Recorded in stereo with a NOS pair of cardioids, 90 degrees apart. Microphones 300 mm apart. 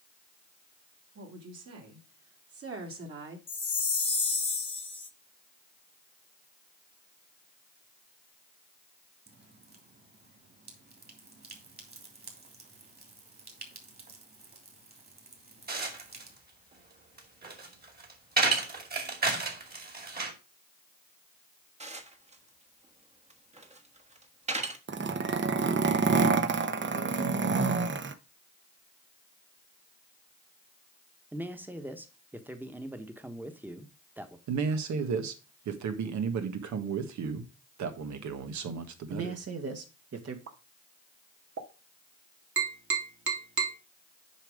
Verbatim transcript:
What would you say? Sir, said I, And may I say this, if there be anybody to come with you, that will... And may I say this, if there be anybody to come with you, that will make it only so much the better. And may I say this, if there...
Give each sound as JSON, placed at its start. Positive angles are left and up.
{"t": 1.1, "sound": "a woman speaking", "azimuth_deg": -55, "distance_m": 3.5}
{"t": 3.5, "sound": "a chime", "azimuth_deg": 20, "distance_m": 1.3}
{"t": 9.3, "sound": "dripping", "azimuth_deg": -30, "distance_m": 3.0}
{"t": 15.7, "sound": "dishes clattering", "azimuth_deg": -30, "distance_m": 2.5}
{"t": 21.8, "sound": "dishes clattering", "azimuth_deg": -25, "distance_m": 1.4}
{"t": 24.9, "sound": "a zipper", "azimuth_deg": -40, "distance_m": 1.1}
{"t": 31.3, "sound": "a man speaking", "azimuth_deg": -5, "distance_m": 1.4}
{"t": 34.5, "sound": "a man speaking", "azimuth_deg": -70, "distance_m": 1.6}
{"t": 39.1, "sound": "a man speaking", "azimuth_deg": -55, "distance_m": 2.0}
{"t": 40.5, "sound": "a pop", "azimuth_deg": -55, "distance_m": 1.6}
{"t": 42.6, "sound": "tapping", "azimuth_deg": -45, "distance_m": 2.5}